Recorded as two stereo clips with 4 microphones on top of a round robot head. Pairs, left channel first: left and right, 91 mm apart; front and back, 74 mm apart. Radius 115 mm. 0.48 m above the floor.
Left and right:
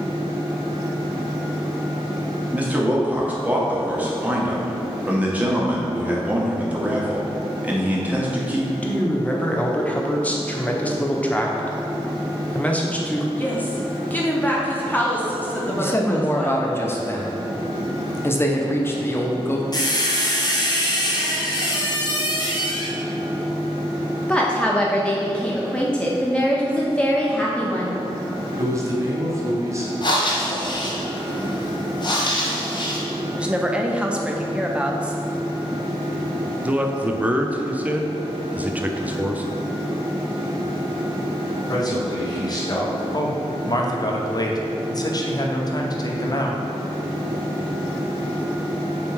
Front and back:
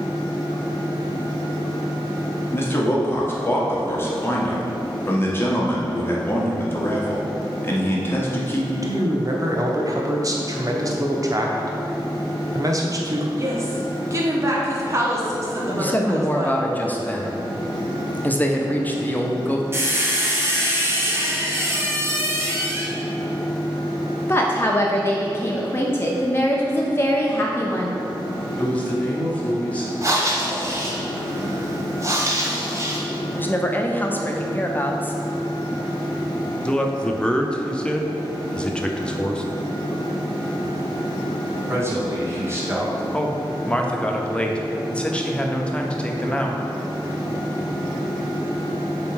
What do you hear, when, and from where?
2.5 s a man speaking: 30° right, 1.3 m
8.8 s a man speaking: 160° left, 1.1 m
13.4 s a woman speaking: 155° left, 1.2 m
15.8 s a man speaking: 50° left, 0.9 m
19.7 s a squeak: 125° left, 1.3 m
24.3 s a woman speaking: 20° left, 0.8 m
28.6 s a man speaking: 60° right, 1.3 m
30.0 s breathing: 130° left, 1.1 m
33.4 s a woman speaking: 25° right, 0.7 m
36.6 s a man speaking: 50° right, 0.7 m
41.7 s a man speaking: 130° left, 1.9 m
43.1 s a man speaking: 70° left, 0.9 m